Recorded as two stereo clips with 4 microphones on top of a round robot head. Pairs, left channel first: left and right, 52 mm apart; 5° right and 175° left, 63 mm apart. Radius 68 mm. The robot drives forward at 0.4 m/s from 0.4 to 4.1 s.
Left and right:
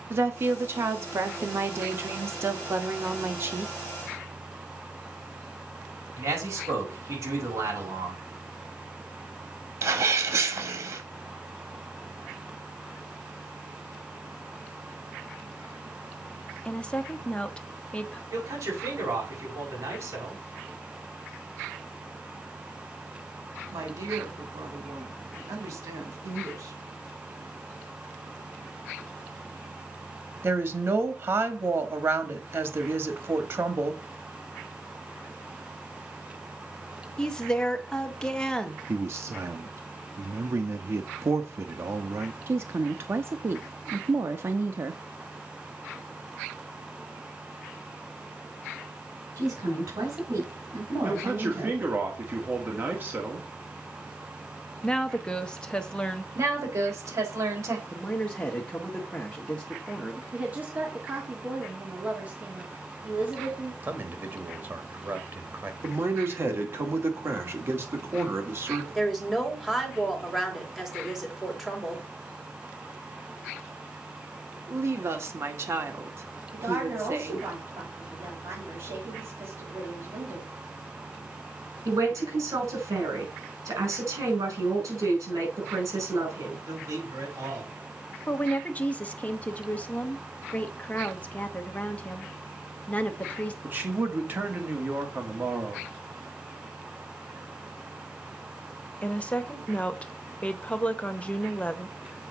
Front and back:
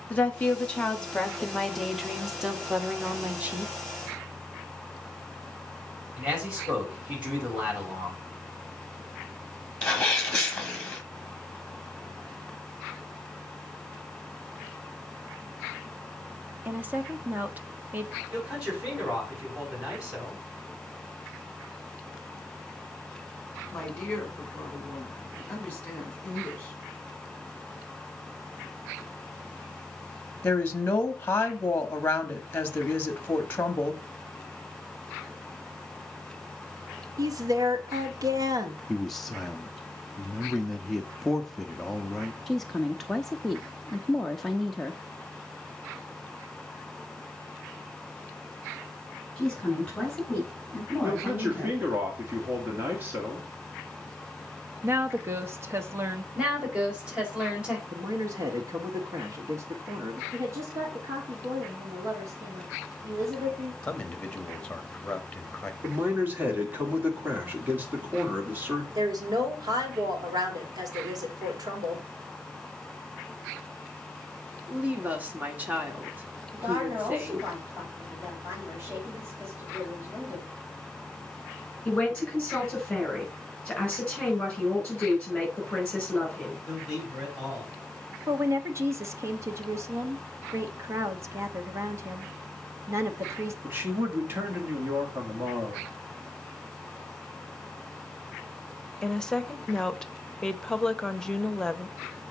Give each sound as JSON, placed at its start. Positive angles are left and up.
{"t": 0.1, "sound": "a woman speaking", "azimuth_deg": -65, "distance_m": 1.6}
{"t": 6.2, "sound": "a man speaking", "azimuth_deg": -105, "distance_m": 5.5}
{"t": 9.8, "sound": "a sneeze", "azimuth_deg": -75, "distance_m": 2.5}
{"t": 16.6, "sound": "a woman speaking", "azimuth_deg": 145, "distance_m": 1.1}
{"t": 18.3, "sound": "a man speaking", "azimuth_deg": -105, "distance_m": 6.5}
{"t": 23.7, "sound": "a woman speaking", "azimuth_deg": -75, "distance_m": 2.5}
{"t": 30.4, "sound": "a woman speaking", "azimuth_deg": -60, "distance_m": 1.3}
{"t": 37.2, "sound": "a woman speaking", "azimuth_deg": 165, "distance_m": 1.6}
{"t": 38.9, "sound": "a man speaking", "azimuth_deg": -90, "distance_m": 0.7}
{"t": 42.5, "sound": "a woman speaking", "azimuth_deg": -85, "distance_m": 0.6}
{"t": 49.4, "sound": "a woman speaking", "azimuth_deg": -80, "distance_m": 4.5}
{"t": 51.0, "sound": "a man speaking", "azimuth_deg": -130, "distance_m": 1.8}
{"t": 54.8, "sound": "a woman speaking", "azimuth_deg": 160, "distance_m": 0.7}
{"t": 56.4, "sound": "a woman speaking", "azimuth_deg": -110, "distance_m": 3.5}
{"t": 57.9, "sound": "a man speaking", "azimuth_deg": 165, "distance_m": 1.6}
{"t": 60.3, "sound": "a woman speaking", "azimuth_deg": -145, "distance_m": 2.0}
{"t": 63.8, "sound": "a man speaking", "azimuth_deg": -70, "distance_m": 1.5}
{"t": 65.8, "sound": "a man speaking", "azimuth_deg": -120, "distance_m": 2.5}
{"t": 69.0, "sound": "a woman speaking", "azimuth_deg": -175, "distance_m": 3.5}
{"t": 74.7, "sound": "a woman speaking", "azimuth_deg": -115, "distance_m": 1.8}
{"t": 76.5, "sound": "a woman speaking", "azimuth_deg": -115, "distance_m": 5.0}
{"t": 81.8, "sound": "a man speaking", "azimuth_deg": -80, "distance_m": 5.0}
{"t": 86.7, "sound": "a man speaking", "azimuth_deg": -100, "distance_m": 6.0}
{"t": 88.3, "sound": "a woman speaking", "azimuth_deg": 150, "distance_m": 1.0}
{"t": 93.6, "sound": "a man speaking", "azimuth_deg": -130, "distance_m": 2.0}
{"t": 99.0, "sound": "a woman speaking", "azimuth_deg": 65, "distance_m": 1.0}